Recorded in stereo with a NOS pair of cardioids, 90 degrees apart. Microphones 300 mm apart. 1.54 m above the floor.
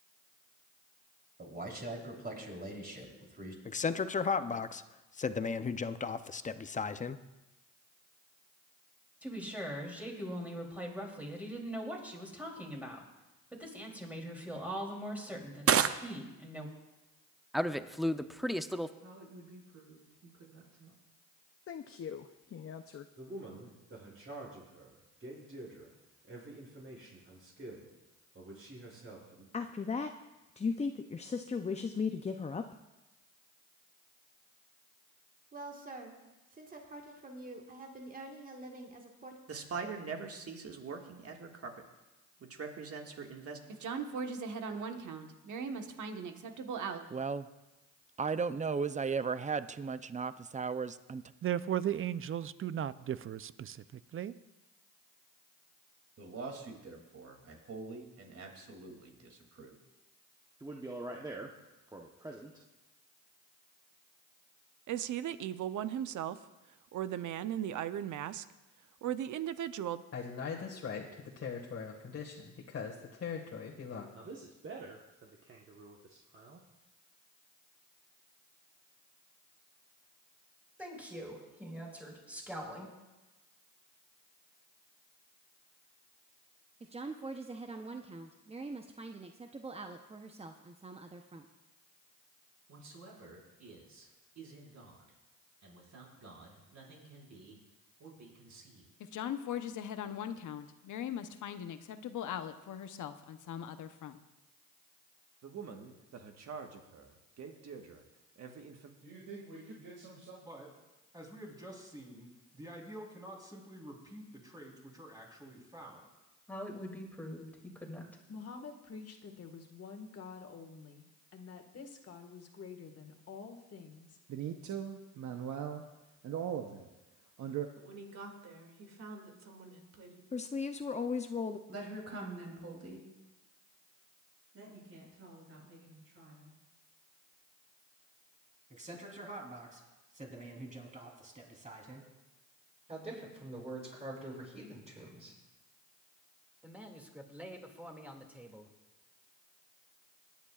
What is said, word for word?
But why should I perplex your ladyship with reason? Eccentrics or hotbox, said the man who jumped off the step beside him. To be sure, Jeku only replied roughly that he didn't know what she was talking about, but this answer made her feel all the more certain that it was he and no... Out of it flew the prettiest little... Well, it would be proved he could not tell. Thank you, he answered. The woman that had charge of her gave Deirdre every information and skill by which she herself... After that, do you think that your sister wishes me to give her up? Well, sir, since I parted from you, I have been earning a living as a port... The spider never ceases working at her carpet, which represents her investment. If John forges ahead on one count, Mary must find an acceptable out. Well, I don't know as I ever had too much in office hours until... Therefore, the angels do not differ specifically. The lawsuit, therefore, I wholly and absolutely disapprove. It would be all right there, for the present. Is he the evil one himself, or the man in the iron mask, or the individual? I deny this right to the territorial condition, because the territory belongs... Now this is better, said the kangaroo with a smile. Thank you, he answered, scowling. If John forges ahead on one count, Mary must find an acceptable outlet for herself on some other front. Whatsoever is, is in God, and without God nothing can be or be conceived. If John forges ahead on one count, Mary must find an acceptable outlet for herself on some other front. The woman that had charge of her gave Deirdre every information. Do you think we could get some stuff by it? As we have just seen, the ideal cannot simply repeat the traits which are actually found. How it would be proved, he could not. Muhammad preached that there was one God only, and that this God was greater than all things. Benito, Manuel, and all of them, under... When he got there, he found that someone had played... Her sleeves were always rolled. Let her come then, Poldy. That you can't tell without making a trial. Eccentrics or hotbox, said the man who jumped off the step beside him. How different from the words carved over heathen tombs. The manuscript lay before me on the table.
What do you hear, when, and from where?
1.4 s a man speaking: 30° right, 3.5 m
3.6 s a man speaking: 25° left, 0.6 m
9.2 s a woman speaking: 5° right, 3 m
15.7 s crushing: 50° right, 0.6 m
17.5 s a man speaking: straight ahead, 0.6 m
19.0 s a woman speaking: 60° right, 5.5 m
21.7 s a woman speaking: 45° left, 0.6 m
23.2 s a man speaking: 40° right, 7 m
29.5 s a woman speaking: 20° left, 0.6 m
35.5 s a woman speaking: 25° right, 1.7 m
39.5 s a man speaking: 45° right, 1.9 m
43.7 s a woman speaking: 65° right, 1.4 m
47.1 s a woman speaking: 25° right, 0.5 m
51.4 s a man speaking: 40° right, 0.5 m
56.2 s a man speaking: 50° right, 2.5 m
60.6 s a man speaking: 10° right, 1.0 m
64.9 s a woman speaking: 65° right, 0.7 m
70.1 s a man speaking: 45° left, 1.7 m
74.2 s a man speaking: 40° right, 1.3 m
80.8 s a woman speaking: 5° right, 4.5 m
86.8 s a woman speaking: 20° right, 0.8 m
92.7 s a man speaking: 60° right, 5.5 m
99.0 s a woman speaking: 65° left, 0.9 m
105.4 s a man speaking: 55° right, 1.4 m
109.0 s a man speaking: 70° right, 2.5 m
110.4 s a man speaking: 10° right, 4 m
116.5 s a woman speaking: 5° left, 2.5 m
118.3 s a woman speaking: 50° left, 1.8 m
124.3 s a man speaking: 65° right, 0.9 m
127.8 s a woman speaking: 55° right, 2.5 m
130.3 s a woman speaking: 20° left, 0.6 m
131.7 s a woman speaking: 50° right, 3 m
134.5 s a woman speaking: 45° right, 7 m
138.7 s a man speaking: 25° right, 3.5 m
142.9 s a man speaking: 20° right, 7.5 m
146.6 s a man speaking: 5° right, 2.5 m